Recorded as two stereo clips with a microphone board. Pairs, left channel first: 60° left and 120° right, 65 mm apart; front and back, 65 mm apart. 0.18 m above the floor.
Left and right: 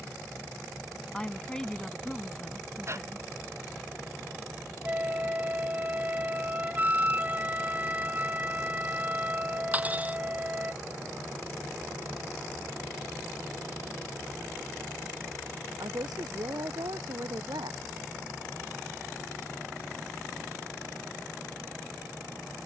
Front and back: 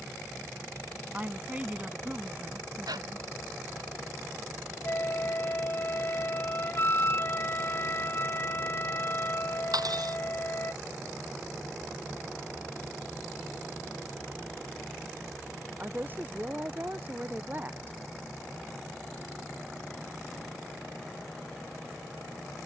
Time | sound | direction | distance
1.1 | a woman speaking | 130° left | ?
2.9 | breathing | 165° right | ?
4.8 | a flute | 55° right | ?
9.7 | cutlery clinking | 175° left | ?
15.8 | a woman speaking | 120° right | ?